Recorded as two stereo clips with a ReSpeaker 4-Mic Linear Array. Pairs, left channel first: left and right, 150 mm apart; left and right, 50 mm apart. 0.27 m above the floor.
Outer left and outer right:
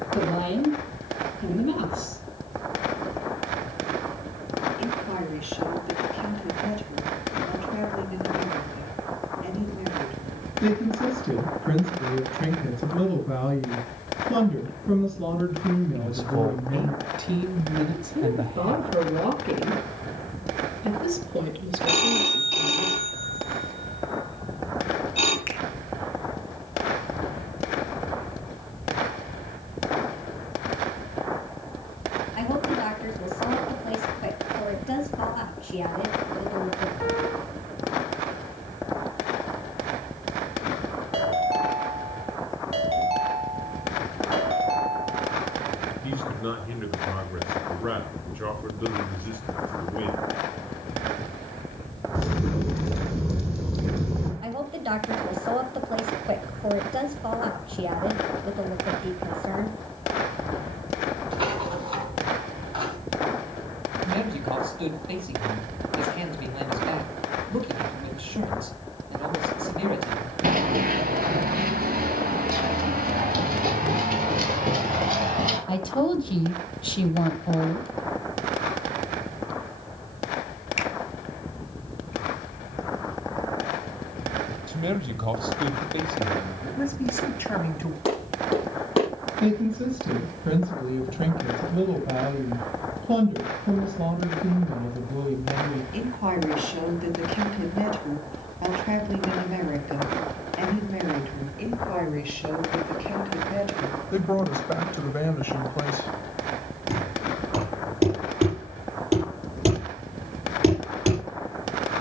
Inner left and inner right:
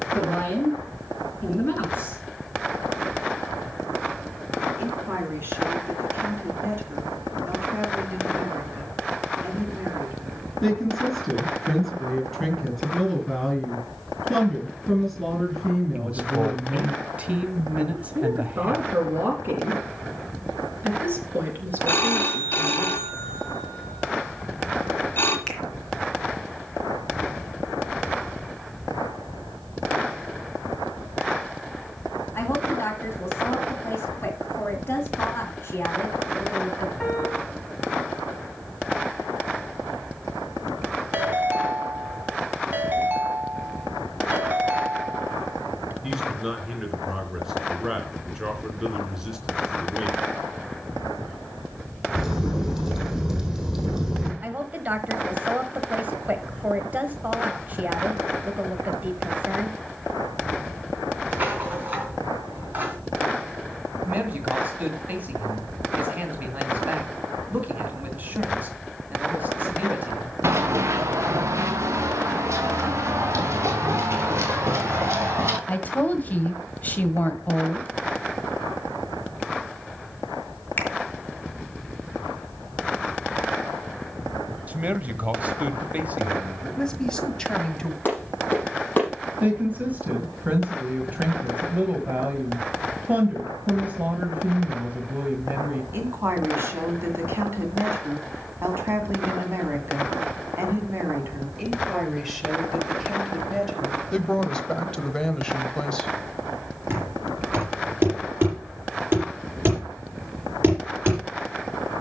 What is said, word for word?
the lion, and the mouse. Inquiry showed that the cat had met her while traveling in the neighborhood, and he wondered. They consisted principally of trinkets of little value, plundered from the slaughtered females of her nineteen minutes and a half. Thought of her walking. At this point, Mister Darcy came in. I hope the doctors will sell up the place quick, for it does fill up, she added, with a look of hope. These could not hinder the progress of the raft, which offered little resistance to the wind. I hope the doctors will sew up the place quick, for it does fall out, she added, with a look of deep concern. Mendigoff stood facing him, his hands behind his back, looking at him with assurance and almost severity. I told ye she weren't old. Smerdyakov stood facing him. It must be so charming to... They consisted principally of trinkets of little value, plundered from the slaughtered females of William Henry. Inquiry showed that the Count had met her while traveling in America, and he married her. Inquiry showed that the Count had met her. They brought us back to the vanishing place.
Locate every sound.
0.1 s a woman speaking: 45° left (ahead or behind), 5 m
4.8 s a woman speaking: 50° right (ahead or behind), 3 m
10.6 s a woman speaking: 5° left (ahead or behind), 3.5 m
15.9 s a man speaking: 30° right (ahead or behind), 1.4 m
18.1 s a woman speaking: 45° right (ahead or behind), 3.5 m
21.9 s a phone ringing: 50° left (ahead or behind), 1.9 m
25.5 s a finger snap: 15° left (ahead or behind), 3 m
32.4 s a woman speaking: 45° left (ahead or behind), 2.5 m
37.0 s a piano: 10° left (ahead or behind), 4.5 m
41.1 s a ringtone: 45° right (ahead or behind), 0.9 m
46.0 s a man speaking: 10° right (ahead or behind), 3.5 m
52.1 s a crack: 5° right (ahead or behind), 3.5 m
54.4 s a woman speaking: 35° right (ahead or behind), 1.0 m
61.3 s a rattle: 35° right (ahead or behind), 3 m
64.0 s a man speaking: 40° right (ahead or behind), 2 m
70.4 s running footsteps: 60° right (ahead or behind), 1.2 m
75.7 s a woman speaking: 35° left (ahead or behind), 1.3 m
80.8 s a finger snap: 40° left (ahead or behind), 2.0 m
84.7 s a man speaking: 35° right (ahead or behind), 1.1 m
86.6 s a man speaking: 15° left (ahead or behind), 1.7 m
88.0 s a clap: 40° left (ahead or behind), 6 m
89.4 s a woman speaking: 35° right (ahead or behind), 2.0 m
95.9 s a woman speaking: 55° right (ahead or behind), 2.5 m
101.6 s a woman speaking: 10° right (ahead or behind), 4.5 m
104.1 s a woman speaking: 15° left (ahead or behind), 0.9 m
106.9 s knocking: 45° right (ahead or behind), 5.5 m